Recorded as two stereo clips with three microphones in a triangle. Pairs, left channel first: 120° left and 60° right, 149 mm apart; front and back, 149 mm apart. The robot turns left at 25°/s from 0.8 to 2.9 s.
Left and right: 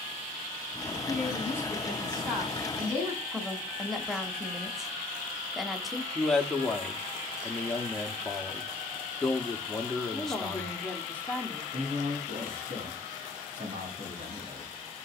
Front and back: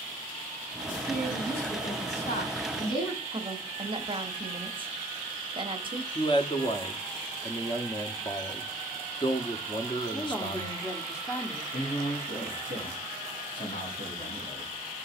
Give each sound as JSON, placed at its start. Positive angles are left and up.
{"t": 1.1, "sound": "a woman speaking", "azimuth_deg": 60, "distance_m": 3.5}
{"t": 3.3, "sound": "a woman speaking", "azimuth_deg": -150, "distance_m": 1.0}
{"t": 6.2, "sound": "a man speaking", "azimuth_deg": 35, "distance_m": 0.9}
{"t": 10.1, "sound": "a woman speaking", "azimuth_deg": 50, "distance_m": 1.2}
{"t": 11.7, "sound": "a man speaking", "azimuth_deg": -25, "distance_m": 3.5}